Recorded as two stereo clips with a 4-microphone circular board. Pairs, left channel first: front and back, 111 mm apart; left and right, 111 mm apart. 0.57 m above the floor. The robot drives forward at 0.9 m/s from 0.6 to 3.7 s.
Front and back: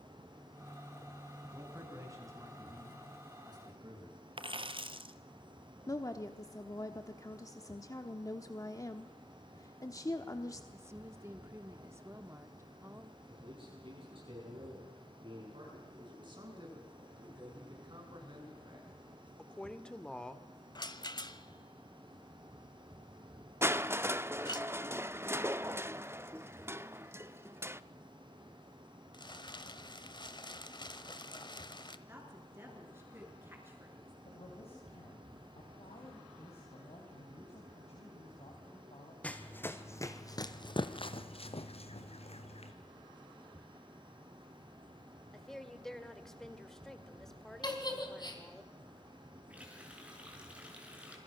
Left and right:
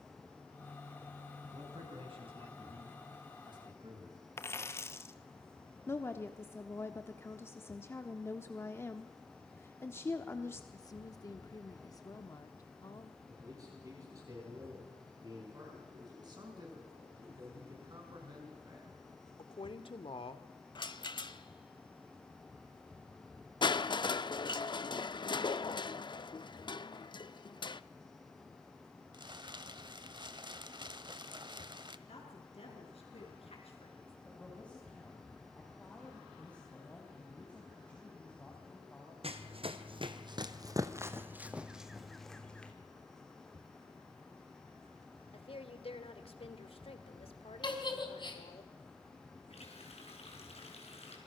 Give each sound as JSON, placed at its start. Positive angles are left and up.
{"t": 1.5, "sound": "a man speaking", "azimuth_deg": -120, "distance_m": 6.5}
{"t": 4.4, "sound": "a dropped coin", "azimuth_deg": 155, "distance_m": 1.0}
{"t": 5.9, "sound": "a woman speaking", "azimuth_deg": 35, "distance_m": 1.1}
{"t": 10.7, "sound": "a woman speaking", "azimuth_deg": 125, "distance_m": 1.0}
{"t": 13.3, "sound": "a man speaking", "azimuth_deg": -145, "distance_m": 8.5}
{"t": 15.9, "sound": "a man speaking", "azimuth_deg": -135, "distance_m": 6.5}
{"t": 19.4, "sound": "a woman speaking", "azimuth_deg": 80, "distance_m": 1.4}
{"t": 20.8, "sound": "a rattle", "azimuth_deg": 45, "distance_m": 0.9}
{"t": 23.6, "sound": "crushing", "azimuth_deg": 115, "distance_m": 0.5}
{"t": 29.1, "sound": "crumpling", "azimuth_deg": -45, "distance_m": 1.0}
{"t": 32.1, "sound": "a woman speaking", "azimuth_deg": 110, "distance_m": 6.5}
{"t": 34.2, "sound": "a man speaking", "azimuth_deg": 10, "distance_m": 3.5}
{"t": 39.2, "sound": "running footsteps", "azimuth_deg": -80, "distance_m": 1.6}
{"t": 45.3, "sound": "a woman speaking", "azimuth_deg": 85, "distance_m": 2.0}
{"t": 47.6, "sound": "a giggle", "azimuth_deg": 50, "distance_m": 3.0}
{"t": 49.5, "sound": "a running tap", "azimuth_deg": 100, "distance_m": 5.0}